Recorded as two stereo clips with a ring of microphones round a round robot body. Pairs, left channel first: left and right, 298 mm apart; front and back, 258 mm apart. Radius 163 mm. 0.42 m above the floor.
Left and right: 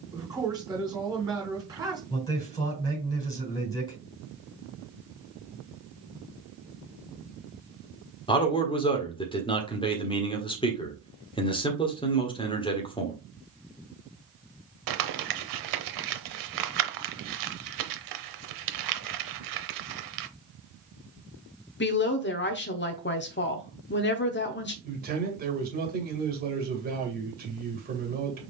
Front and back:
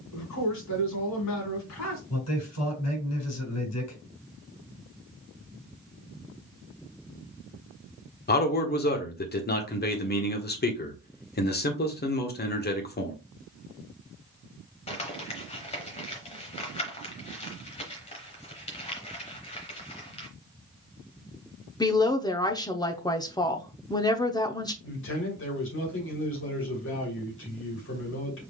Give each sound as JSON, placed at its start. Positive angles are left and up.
{"t": 0.1, "sound": "a man speaking", "azimuth_deg": -15, "distance_m": 3.0}
{"t": 2.1, "sound": "a man speaking", "azimuth_deg": 15, "distance_m": 4.0}
{"t": 8.3, "sound": "a man speaking", "azimuth_deg": 25, "distance_m": 1.4}
{"t": 14.9, "sound": "crumpling", "azimuth_deg": -70, "distance_m": 0.8}
{"t": 21.8, "sound": "a woman speaking", "azimuth_deg": 65, "distance_m": 0.9}
{"t": 24.8, "sound": "a man speaking", "azimuth_deg": -35, "distance_m": 2.5}